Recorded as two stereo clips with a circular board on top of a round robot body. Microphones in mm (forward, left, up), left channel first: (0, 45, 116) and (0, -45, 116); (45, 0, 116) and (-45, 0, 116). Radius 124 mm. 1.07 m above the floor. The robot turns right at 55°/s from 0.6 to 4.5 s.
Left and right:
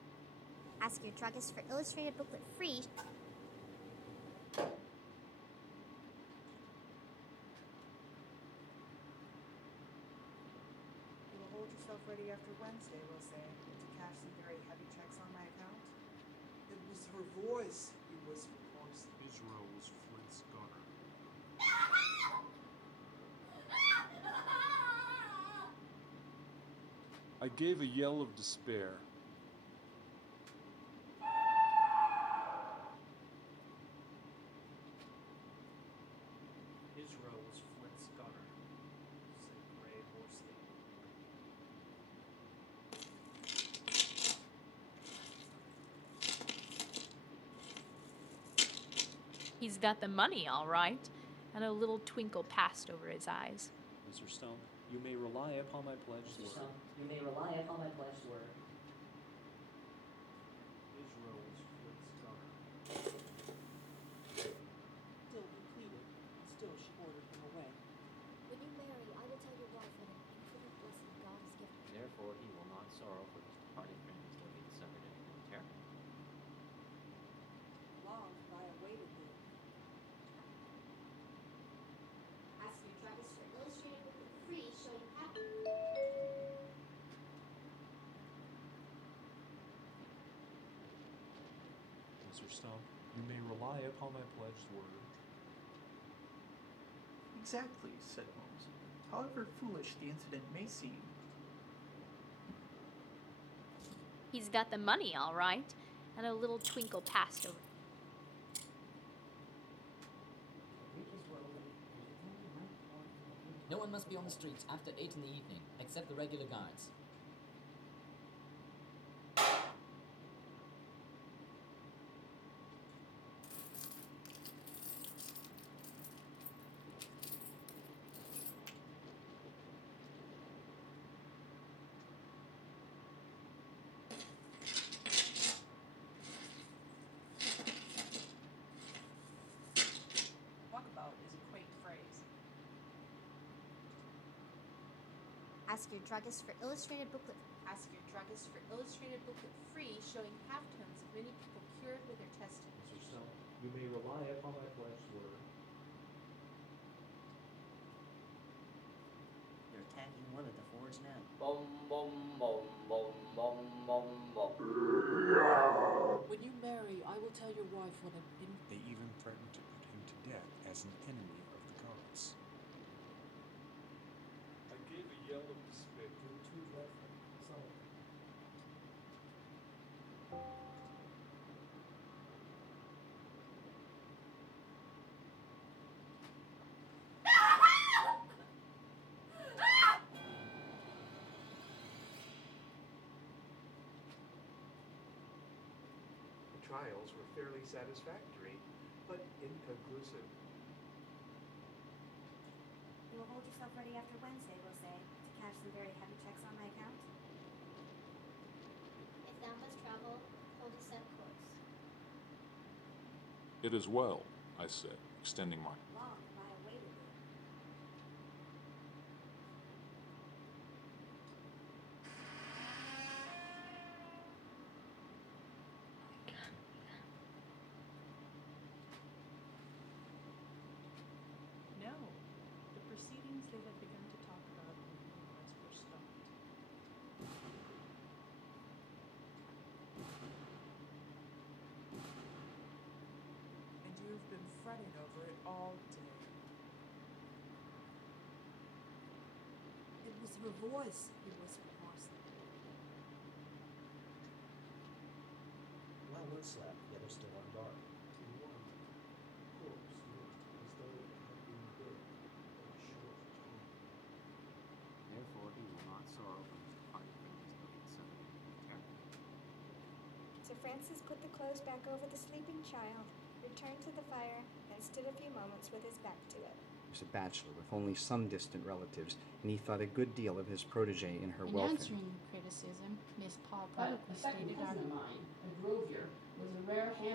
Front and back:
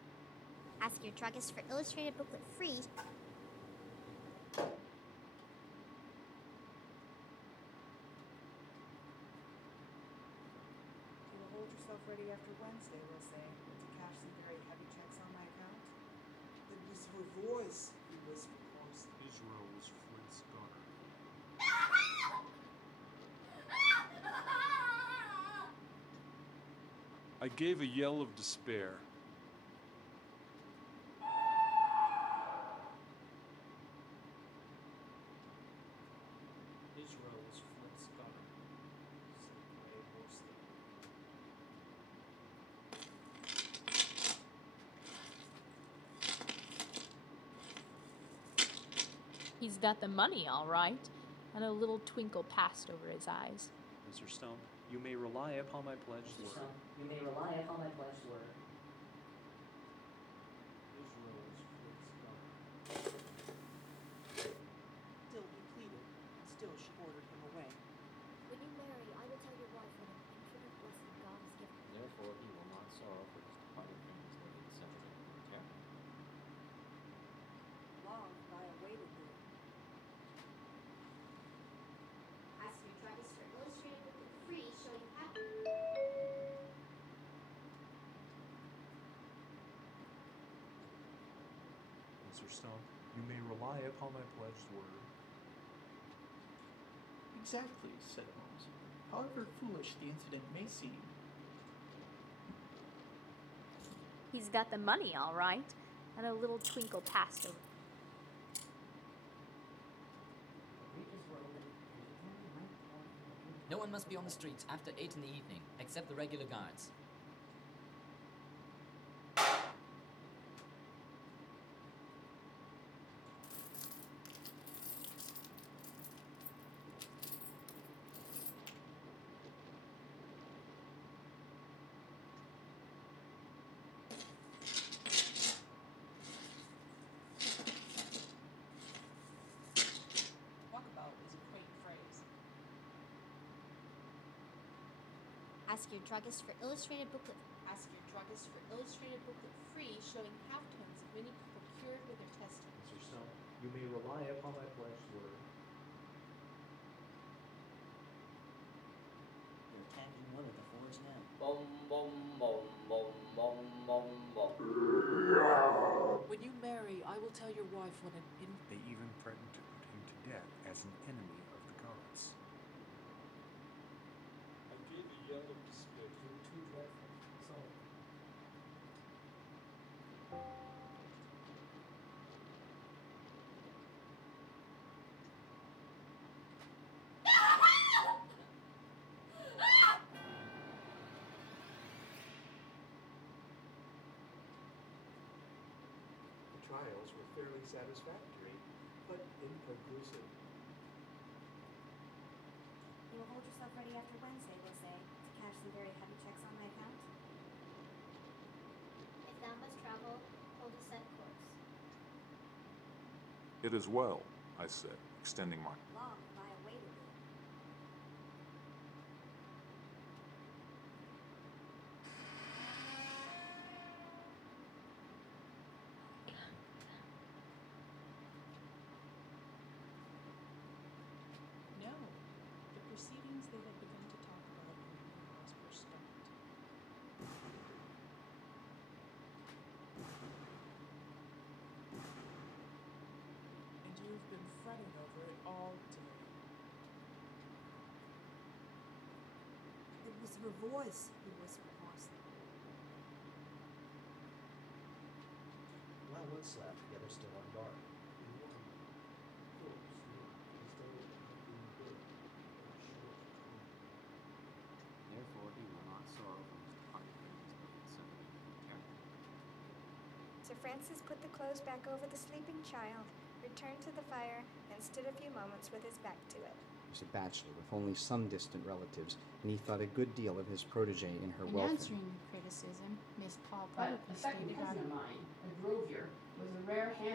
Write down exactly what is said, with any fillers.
Ask your druggist for illustrated booklet free. Hold yourself ready after Wednesday, we'll say, to cash some very heavy checks on my account. It was her voice, he whispered hoarsely. Israel was Flint's daughter. I gave a yell of despair. Israel was Flint's daughter, said Gray hoarsely. He's got the money, all right. And a little twinkle passed over his eyes. Mister Stone, you may rely upon my pledged word. Mister Stone, you may rely upon my pledged word. Israel was Flint's daughter. Still he pleaded, and still she ordered him away. When you marry, I will tell your wife what an infinite blessing God has given you. Therefore he will not sorrow for his departed friends till he suffered anything terrible. Long have I awaited you. Ask your druggist for illustrated booklet free showing how. Mister Stone, you may rely upon my pledged word. Exactly, said Holmes. However foolish the incident may seem. He's got the money, all right. And a little twinkle passed over. No one must be on the streets after eight in the evening, except the regular guards. Walkabout is a quaint phrase. Ask your druggist for illustrated booklet. Ask your druggist for illustrated booklet free showing halftones of many people cured with their testing. Mister Stone, you may rely upon my pledged word. They're attacking one at the forge now. Bum, bum, bum, bum, bum, bum, bum. When you marry, I will tell your wife what an in. They even threatened to put him to death as an enemy of the gods. I gave a yell of despair. You're too dreadful. So. The trials were fairly satisfactory, but inconclusive. You will hold yourself ready after Wednesday, we'll say, to cash some very heavy checks on my account. If thou must travel, hold a set course. It is well, I said, extending my... Long have I awaited thee. Proceedings they had begun to talk about in the house were stopped. And you've been fretting over it all day. It was her voice, he whispered hoarsely. Not one slap, yet are still on guard. In one, corpse, as though it had been good. Therefore he will not sorrow for his departed friends till he had suffered anything terrible. Sir Francis put the clothes back over the sleeping child, returned to the fire, and stood a few moments with his back to it. He was a bachelor with only some distant relatives, and he thought a good deal of his protege in her in welfare. In answering criticism, Miss Paul publicly stated on... A cousin of mine, a Grovier, was a rare hand.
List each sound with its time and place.
0.8 s a woman speaking: 130° right, 0.6 m; by 2.9 s 15° right, 0.6 m
3.0 s a splash: 115° right, 4.5 m; by 3.2 s 105° right, 4.5 m
4.5 s a door slam: 55° right, 3.5 m
11.3 s a woman speaking: 30° right, 2.5 m
16.7 s a woman speaking: 5° right, 4 m
19.2 s a man speaking: 135° right, 1.0 m
21.6 s a scream: 90° right, 5.5 m
27.4 s a man speaking: 95° right, 0.7 m
31.2 s a scream: 30° right, 4.5 m
37.0 s a man speaking: 20° right, 2.5 m
42.9 s a rattle: 100° left, 0.8 m
49.6 s a woman speaking: 5° left, 0.6 m
54.0 s a man speaking: 80° left, 0.7 m
56.2 s a man speaking: 60° right, 8 m
60.9 s a man speaking: 10° right, 1.6 m
62.9 s cutlery clinking: 90° right, 1.3 m
65.3 s a man speaking: 85° left, 0.9 m
68.5 s a woman speaking: 110° right, 1.3 m
71.8 s a man speaking: 10° right, 1.4 m
78.0 s a woman speaking: 70° right, 3.5 m
82.6 s a woman speaking: 65° right, 10 m
85.3 s a doorbell: 75° left, 1.2 m
92.2 s a man speaking: 125° right, 1.1 m
97.3 s a man speaking: 30° right, 1.8 m
102.5 s a drawer: straight ahead, 4 m
104.3 s a woman speaking: 170° left, 0.6 m
106.6 s a crack: 55° right, 8 m
110.8 s a man speaking: 70° right, 9 m
113.7 s a man speaking: 90° left, 1.2 m
119.4 s a clap: 95° right, 2 m
123.4 s keys jangling: 45° left, 0.6 m
128.7 s a finger snap: 35° right, 3 m
134.1 s a rattle: 45° right, 4.5 m
140.7 s a woman speaking: 20° right, 6 m
145.7 s a woman speaking: 35° left, 0.6 m
147.7 s a woman speaking: 20° right, 3 m
152.8 s a man speaking: 80° right, 3.5 m
159.7 s a man speaking: straight ahead, 2.0 m
161.4 s singing: 10° right, 2.5 m
164.6 s a scream: 40° right, 3.5 m
166.3 s a woman speaking: 90° right, 1.3 m
168.7 s a man speaking: 70° right, 0.6 m
174.7 s a man speaking: 15° right, 5.5 m
176.2 s a man speaking: 95° right, 7 m
180.3 s a bell: 115° right, 1.1 m
187.2 s a scream: 20° right, 2 m
190.1 s a chime: 105° right, 1.7 m
196.5 s a man speaking: 5° right, 3.5 m
203.1 s a woman speaking: 40° right, 3 m
209.2 s a woman speaking: 70° right, 6 m
213.6 s a man speaking: 120° left, 0.5 m
215.9 s a woman speaking: 95° right, 4.5 m
222.0 s a squeak: 40° right, 6 m
226.0 s whispering: 5° left, 1.1 m
231.8 s a woman speaking: 15° left, 1.5 m
237.2 s an explosion: 60° right, 1.0 m
243.8 s a woman speaking: 30° left, 1.5 m
250.0 s a woman speaking: 130° right, 1.1 m
256.1 s a man speaking: 100° right, 5 m
258.2 s a man speaking: straight ahead, 3 m
265.0 s a man speaking: 130° left, 1.0 m
270.4 s a woman speaking: 90° left, 1.0 m
276.9 s a man speaking: 150° right, 0.6 m
281.5 s a woman speaking: 50° right, 1.4 m
283.8 s a woman speaking: 85° right, 9.5 m